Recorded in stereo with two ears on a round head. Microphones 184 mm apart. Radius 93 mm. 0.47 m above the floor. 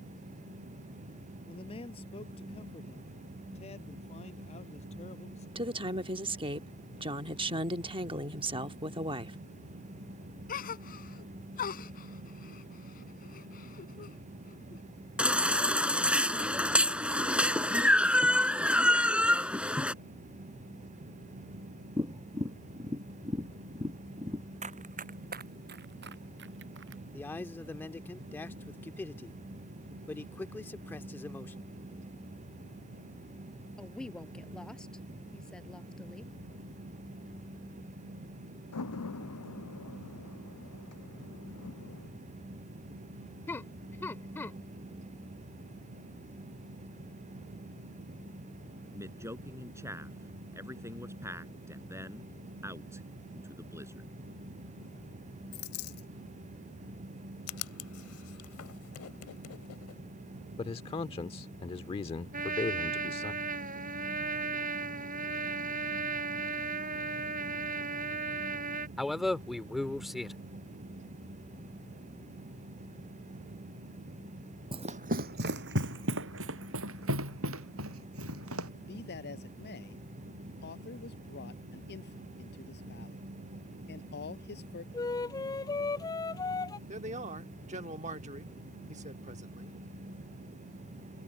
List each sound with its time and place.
1.5 s a man speaking: 25° left (ahead or behind); by 5.5 s 30° left (ahead or behind)
5.5 s a woman speaking: 25° right (ahead or behind)
10.5 s a gasp: 45° left (ahead or behind)
15.2 s a baby crying: 5° right (ahead or behind)
22.0 s tapping: 15° right (ahead or behind)
24.6 s running footsteps: 35° right (ahead or behind); by 27.0 s 65° right (ahead or behind)
27.1 s a man speaking: 10° left (ahead or behind)
33.8 s a woman speaking: 5° left (ahead or behind)
38.7 s a door slam: 85° left
43.5 s laughter: 10° left (ahead or behind)
48.9 s a man speaking: 15° right (ahead or behind)
55.5 s a dropped coin: 75° left (ahead or behind)
57.5 s writing: 75° left (ahead or behind)
60.6 s a man speaking: 25° left (ahead or behind)
62.3 s a trumpet: 45° right (ahead or behind)
69.0 s a man speaking: centre (ahead or behind)
74.7 s running footsteps: 25° right (ahead or behind); by 78.7 s 80° right
78.9 s a man speaking: 55° left (ahead or behind)
84.9 s a flute: 20° left (ahead or behind)
86.9 s a man speaking: 35° right (ahead or behind)